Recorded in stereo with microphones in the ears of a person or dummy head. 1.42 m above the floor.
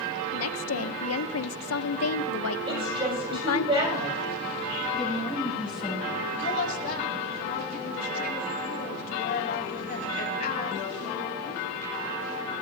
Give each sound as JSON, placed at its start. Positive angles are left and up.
{"t": 0.3, "sound": "a woman speaking", "side_deg": 75, "distance_m": 0.7}
{"t": 2.6, "sound": "a woman speaking", "side_deg": -40, "distance_m": 5.5}
{"t": 4.9, "sound": "a woman speaking", "side_deg": 10, "distance_m": 6.5}
{"t": 6.4, "sound": "a woman speaking", "side_deg": 60, "distance_m": 2.5}